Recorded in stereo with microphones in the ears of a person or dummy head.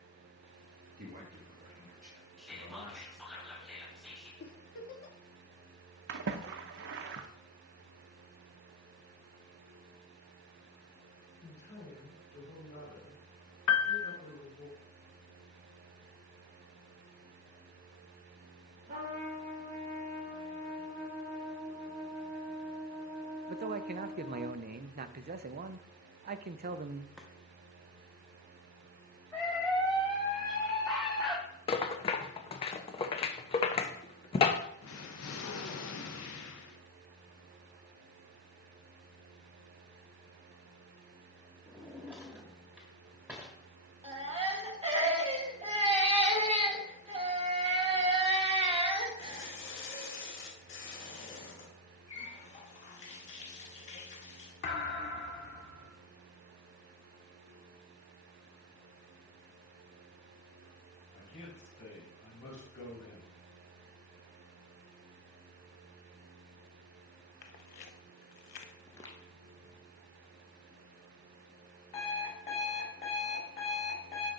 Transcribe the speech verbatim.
He wiped it over in the chat. Keep much fire left hand, see. But though I cannot give my own name, not possessing one, I can tell them. I can't stay. I must go in.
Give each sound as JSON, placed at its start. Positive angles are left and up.
{"t": 1.0, "sound": "a man speaking", "side_deg": -45, "distance_m": 1.7}
{"t": 2.4, "sound": "whispering", "side_deg": 0, "distance_m": 1.2}
{"t": 4.4, "sound": "a giggle", "side_deg": 60, "distance_m": 1.3}
{"t": 6.1, "sound": "a splash", "side_deg": -70, "distance_m": 0.7}
{"t": 11.4, "sound": "a woman speaking", "side_deg": 35, "distance_m": 5.0}
{"t": 13.7, "sound": "a piano", "side_deg": 80, "distance_m": 0.7}
{"t": 18.9, "sound": "a trumpet", "side_deg": -45, "distance_m": 2.5}
{"t": 23.5, "sound": "a man speaking", "side_deg": -45, "distance_m": 0.6}
{"t": 27.2, "sound": "chopping", "side_deg": 0, "distance_m": 0.8}
{"t": 29.3, "sound": "a scream", "side_deg": 10, "distance_m": 0.9}
{"t": 31.7, "sound": "a rattle", "side_deg": 30, "distance_m": 0.8}
{"t": 34.8, "sound": "an explosion", "side_deg": 85, "distance_m": 1.3}
{"t": 41.7, "sound": "a drawer", "side_deg": -5, "distance_m": 1.1}
{"t": 44.0, "sound": "a baby crying", "side_deg": -25, "distance_m": 1.6}
{"t": 49.2, "sound": "crushing", "side_deg": 80, "distance_m": 3.5}
{"t": 52.1, "sound": "a running tap", "side_deg": 40, "distance_m": 1.2}
{"t": 54.6, "sound": "a thud", "side_deg": 60, "distance_m": 1.5}
{"t": 61.1, "sound": "a man speaking", "side_deg": 35, "distance_m": 3.5}
{"t": 67.4, "sound": "a camera shutter", "side_deg": 50, "distance_m": 0.8}
{"t": 68.9, "sound": "footsteps", "side_deg": 15, "distance_m": 1.5}
{"t": 71.9, "sound": "an alarm clock", "side_deg": 40, "distance_m": 2.5}